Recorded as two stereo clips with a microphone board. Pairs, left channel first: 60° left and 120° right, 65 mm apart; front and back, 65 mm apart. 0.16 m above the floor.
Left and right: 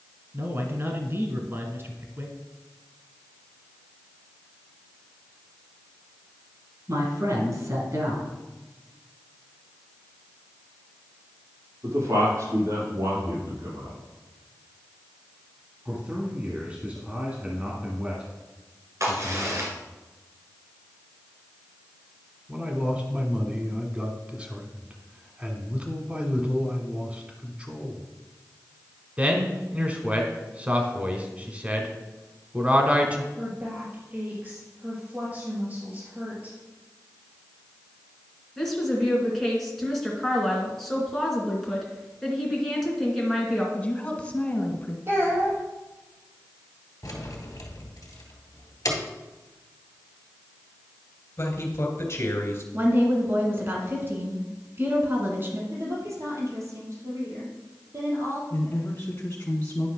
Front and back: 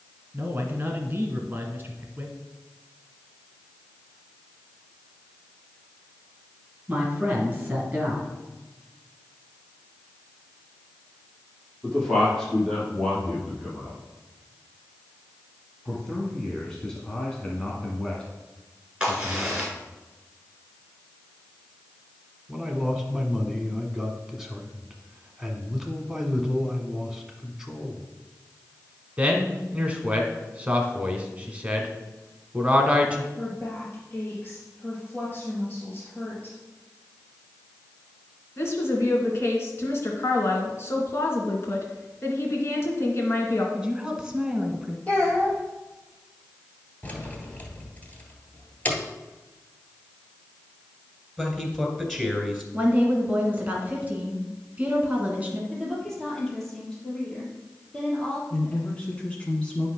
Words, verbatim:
"No, I do not indeed," replied Mister Pickwick. My friend sat down. But the fox did not want him to come out. For thirty years his eyes had not been wet, but now, when I lost my money, I got disheartened, and little by little I lost control. Then, in her sweet, soft voice, she said, "What ought I to—" Her back aches, her flexor muscles hurt. This was a view of the case, to Mister Carlyle, so plausibly put, that he began to think it might be all— Could you help smiling, pretty? But he plucked the cherries. One day when the boy was about fifteen, Fyodor Pavlovitch noticed if the book is not interesting to the reader, then in all— Whenever Citrus Trim smoked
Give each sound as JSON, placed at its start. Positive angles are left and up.
{"t": 0.3, "sound": "a man speaking", "azimuth_deg": -145, "distance_m": 1.4}
{"t": 6.9, "sound": "a man speaking", "azimuth_deg": -120, "distance_m": 3.0}
{"t": 11.8, "sound": "a man speaking", "azimuth_deg": -85, "distance_m": 4.0}
{"t": 15.8, "sound": "a man speaking", "azimuth_deg": -70, "distance_m": 1.4}
{"t": 19.0, "sound": "a crack", "azimuth_deg": -110, "distance_m": 2.0}
{"t": 22.5, "sound": "a man speaking", "azimuth_deg": -115, "distance_m": 1.2}
{"t": 29.2, "sound": "a man speaking", "azimuth_deg": -150, "distance_m": 1.2}
{"t": 33.4, "sound": "a woman speaking", "azimuth_deg": -60, "distance_m": 3.5}
{"t": 38.6, "sound": "a woman speaking", "azimuth_deg": -20, "distance_m": 2.5}
{"t": 43.7, "sound": "a woman speaking", "azimuth_deg": 110, "distance_m": 1.4}
{"t": 45.1, "sound": "a child speaking", "azimuth_deg": -65, "distance_m": 3.5}
{"t": 47.0, "sound": "keys jangling", "azimuth_deg": 60, "distance_m": 1.7}
{"t": 51.4, "sound": "a man speaking", "azimuth_deg": 85, "distance_m": 1.8}
{"t": 52.7, "sound": "a woman speaking", "azimuth_deg": -130, "distance_m": 1.7}
{"t": 55.7, "sound": "a woman speaking", "azimuth_deg": -80, "distance_m": 3.5}
{"t": 58.5, "sound": "a woman speaking", "azimuth_deg": 55, "distance_m": 1.2}